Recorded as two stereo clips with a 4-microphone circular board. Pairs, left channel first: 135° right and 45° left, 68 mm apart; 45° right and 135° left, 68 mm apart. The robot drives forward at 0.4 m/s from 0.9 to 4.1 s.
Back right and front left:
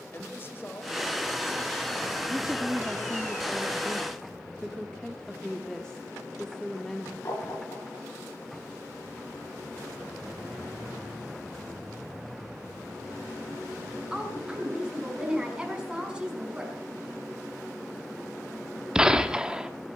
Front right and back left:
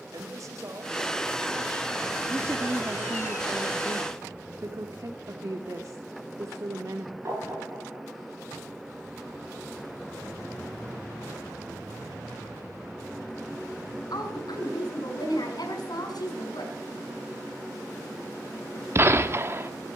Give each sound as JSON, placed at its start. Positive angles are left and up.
{"t": 0.1, "sound": "a man speaking", "azimuth_deg": 170, "distance_m": 2.5}
{"t": 2.3, "sound": "a woman speaking", "azimuth_deg": 105, "distance_m": 1.1}
{"t": 7.2, "sound": "tapping", "azimuth_deg": 180, "distance_m": 8.0}
{"t": 13.9, "sound": "a woman speaking", "azimuth_deg": -30, "distance_m": 5.0}
{"t": 18.9, "sound": "a gunshot", "azimuth_deg": 115, "distance_m": 1.1}